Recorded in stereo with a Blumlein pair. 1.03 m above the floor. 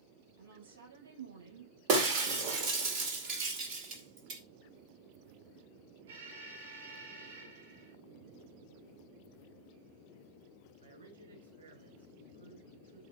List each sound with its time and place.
0.4 s a woman speaking: 65° right, 5.5 m
1.9 s breaking glass: 35° right, 2 m
6.1 s an alarm: 55° right, 4 m
10.8 s a man speaking: 65° right, 4.5 m